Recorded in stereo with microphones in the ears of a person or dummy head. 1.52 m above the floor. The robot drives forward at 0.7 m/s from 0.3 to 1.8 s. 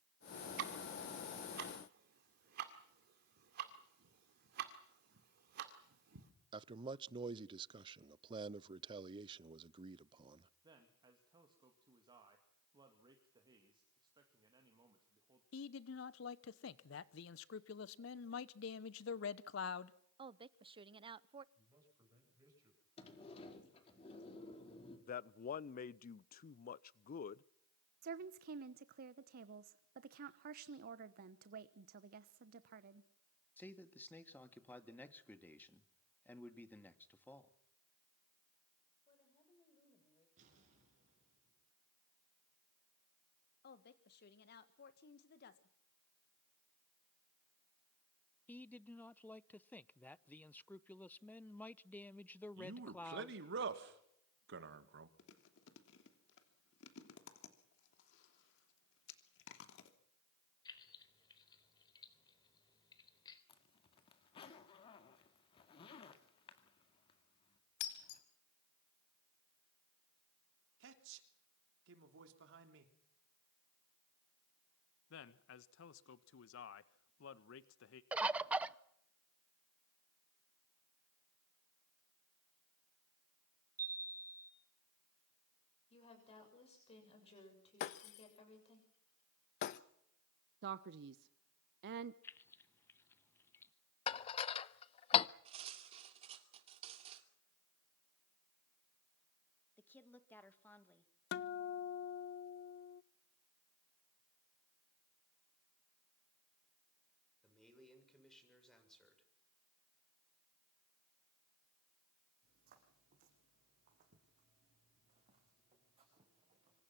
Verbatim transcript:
After much noisy discussion, a plan of retaliation was agreed upon. Then, as the telescope to his eye, Blood raked the haze, expecting at any moment to behold... He did not like to think that the unscrupulous men might damage the red cloud. Old Bick was shooting it out for... You must prevent mischief. That one may do too much good. Servants came in to clear the tables, but the Count harshly ordered them to wait until the guests had departed. Say that the snakes occupied the next gradation, and would be the next to fall. Old Bick was shooting it out fourteen to the dozen. He did not like to think that the unscrupulous men might damage the red you were cloud. Plenty rough, Gunnar grumbled. Catch! Came a voice behind me. Then, as telescope to his eye, Blood raked the hay... You have doubtless been observed to forget everything. Socrates. And... The kid looked at her fondly. The Malian commissioners answered.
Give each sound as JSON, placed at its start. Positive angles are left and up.
{"t": 0.6, "sound": "ticking", "side_deg": -60, "distance_m": 1.7}
{"t": 6.5, "sound": "a man speaking", "side_deg": -30, "distance_m": 0.6}
{"t": 10.6, "sound": "a man speaking", "side_deg": -20, "distance_m": 2.5}
{"t": 15.5, "sound": "a man speaking", "side_deg": 70, "distance_m": 1.0}
{"t": 20.2, "sound": "a woman speaking", "side_deg": -25, "distance_m": 0.7}
{"t": 21.6, "sound": "a man speaking", "side_deg": -15, "distance_m": 8.0}
{"t": 23.0, "sound": "a sliding door", "side_deg": 35, "distance_m": 4.5}
{"t": 25.1, "sound": "a man speaking", "side_deg": 50, "distance_m": 0.6}
{"t": 28.0, "sound": "a woman speaking", "side_deg": -50, "distance_m": 0.9}
{"t": 33.6, "sound": "a man speaking", "side_deg": 10, "distance_m": 2.5}
{"t": 39.1, "sound": "a woman speaking", "side_deg": 30, "distance_m": 4.5}
{"t": 40.4, "sound": "an explosion", "side_deg": -50, "distance_m": 7.0}
{"t": 43.6, "sound": "a woman speaking", "side_deg": 55, "distance_m": 1.9}
{"t": 48.5, "sound": "a man speaking", "side_deg": 10, "distance_m": 0.7}
{"t": 52.6, "sound": "a man speaking", "side_deg": -60, "distance_m": 2.5}
{"t": 55.2, "sound": "chewing", "side_deg": 75, "distance_m": 3.0}
{"t": 60.6, "sound": "keys jangling", "side_deg": 25, "distance_m": 3.5}
{"t": 63.5, "sound": "a zipper", "side_deg": 35, "distance_m": 2.0}
{"t": 67.8, "sound": "breaking glass", "side_deg": 50, "distance_m": 2.0}
{"t": 70.8, "sound": "a man speaking", "side_deg": -80, "distance_m": 3.0}
{"t": 75.1, "sound": "a man speaking", "side_deg": 75, "distance_m": 1.2}
{"t": 78.1, "sound": "a bird", "side_deg": -10, "distance_m": 0.7}
{"t": 83.8, "sound": "a chime", "side_deg": -15, "distance_m": 3.5}
{"t": 85.9, "sound": "a woman speaking", "side_deg": 35, "distance_m": 7.0}
{"t": 87.8, "sound": "breaking glass", "side_deg": 45, "distance_m": 0.8}
{"t": 90.6, "sound": "a man speaking", "side_deg": -65, "distance_m": 0.8}
{"t": 92.2, "sound": "keys jangling", "side_deg": 15, "distance_m": 0.8}
{"t": 94.1, "sound": "dishes clattering", "side_deg": 35, "distance_m": 0.8}
{"t": 95.5, "sound": "cutlery clinking", "side_deg": -35, "distance_m": 2.5}
{"t": 99.8, "sound": "a woman speaking", "side_deg": 10, "distance_m": 1.8}
{"t": 101.3, "sound": "a guitar", "side_deg": 60, "distance_m": 0.5}
{"t": 107.4, "sound": "a man speaking", "side_deg": 0, "distance_m": 7.5}
{"t": 112.4, "sound": "footsteps", "side_deg": -50, "distance_m": 4.0}